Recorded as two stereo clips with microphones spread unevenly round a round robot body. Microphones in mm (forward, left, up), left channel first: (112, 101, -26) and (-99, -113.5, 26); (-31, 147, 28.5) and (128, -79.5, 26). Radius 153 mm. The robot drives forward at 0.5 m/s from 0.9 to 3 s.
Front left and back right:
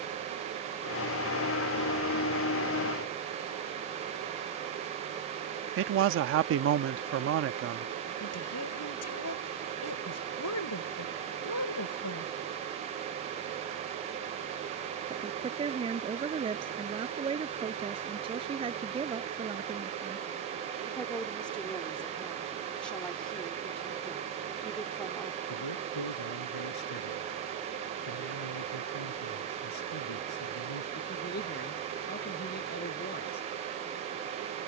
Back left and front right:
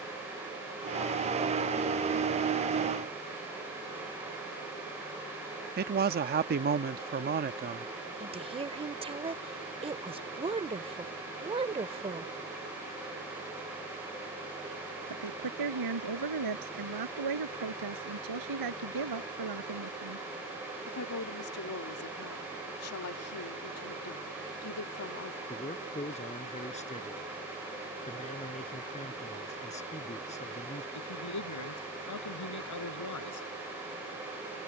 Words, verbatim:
It was a happy moment for Monica. And to hear him tell it, it was wonderful, wonderful. They put their hands over their lips and laughed away the protest until she had to give up for laughing with them. If I go to Mister Lilly's at home, shall I hear what you do, either from me? The work goes on very steadily. The man made her fantoms and ski boots of the most. If he gave rest, how can he make others wise?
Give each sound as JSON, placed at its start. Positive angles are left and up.
{"t": 5.8, "sound": "a man speaking", "azimuth_deg": -95}
{"t": 8.2, "sound": "a woman speaking", "azimuth_deg": 15}
{"t": 15.1, "sound": "a woman speaking", "azimuth_deg": -60}
{"t": 20.9, "sound": "a woman speaking", "azimuth_deg": 125}
{"t": 25.5, "sound": "a man speaking", "azimuth_deg": 60}
{"t": 30.9, "sound": "a man speaking", "azimuth_deg": 105}